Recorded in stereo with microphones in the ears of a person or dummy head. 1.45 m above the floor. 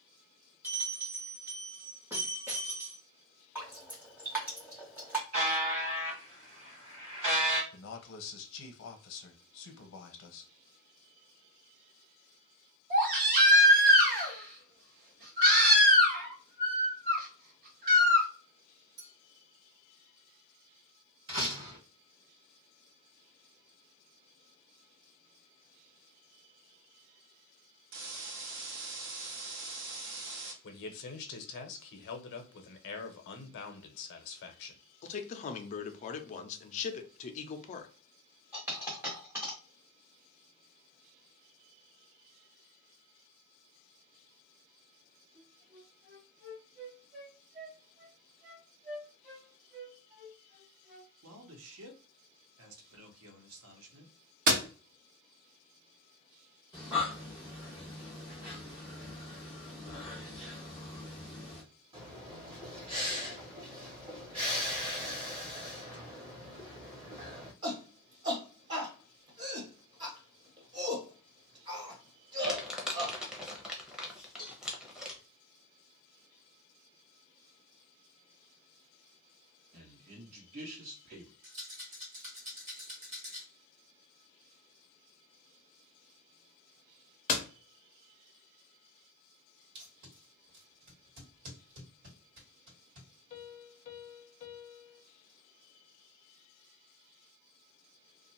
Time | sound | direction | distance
0.6 | a bell | 10° right (ahead or behind) | 1.2 m
3.5 | dripping | 10° right (ahead or behind) | 1.7 m
5.3 | a buzzer | 40° right (ahead or behind) | 2 m
7.7 | a man speaking | 70° left (ahead or behind) | 0.9 m
12.9 | a baby crying | 50° right (ahead or behind) | 1.5 m
19.0 | a clink | 65° right (ahead or behind) | 1.7 m
21.3 | a door slam | 25° right (ahead or behind) | 1.1 m
27.9 | a hiss | 60° right (ahead or behind) | 0.7 m
30.6 | a man speaking | 60° left (ahead or behind) | 0.8 m
35.0 | a man speaking | 45° left (ahead or behind) | 0.6 m
38.5 | a dropped coin | 15° right (ahead or behind) | 1.4 m
45.3 | a flute | 25° right (ahead or behind) | 1.4 m
51.2 | a man speaking | 75° right (ahead or behind) | 1.0 m
54.5 | a door slam | 55° right (ahead or behind) | 1.4 m
56.7 | breathing | 5° right (ahead or behind) | 0.9 m
61.9 | breathing | 25° right (ahead or behind) | 0.9 m
67.6 | a shout | 25° right (ahead or behind) | 1.5 m
72.4 | crumpling | centre (ahead or behind) | 0.6 m
74.4 | a cowbell | 25° right (ahead or behind) | 1.0 m
79.7 | a man speaking | 45° right (ahead or behind) | 1.6 m
81.4 | a rattle | 30° right (ahead or behind) | 1.4 m
87.3 | a door slam | 40° left (ahead or behind) | 0.7 m
89.8 | tape being pulled | 60° right (ahead or behind) | 1.7 m
93.3 | a piano | 35° left (ahead or behind) | 0.7 m